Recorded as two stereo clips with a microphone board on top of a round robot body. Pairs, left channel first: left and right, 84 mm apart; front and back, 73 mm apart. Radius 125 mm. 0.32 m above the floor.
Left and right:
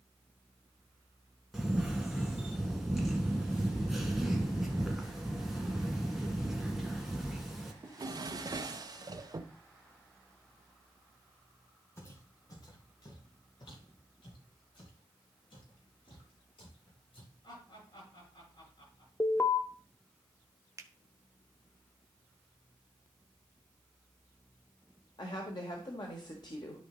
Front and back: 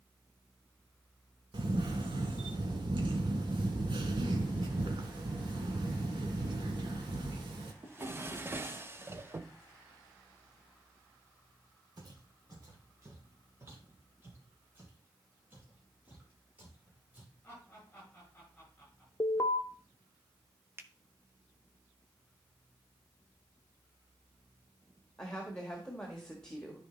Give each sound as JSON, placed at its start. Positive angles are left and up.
{"t": 1.5, "sound": "a camera shutter", "azimuth_deg": -175, "distance_m": 1.4}
{"t": 7.8, "sound": "a drawer", "azimuth_deg": -125, "distance_m": 0.8}
{"t": 12.0, "sound": "footsteps", "azimuth_deg": 150, "distance_m": 2.0}
{"t": 17.4, "sound": "laughter", "azimuth_deg": 75, "distance_m": 7.5}
{"t": 19.2, "sound": "an alarm", "azimuth_deg": 35, "distance_m": 0.9}
{"t": 20.8, "sound": "a finger snap", "azimuth_deg": -135, "distance_m": 1.2}
{"t": 25.2, "sound": "a woman speaking", "azimuth_deg": 80, "distance_m": 1.5}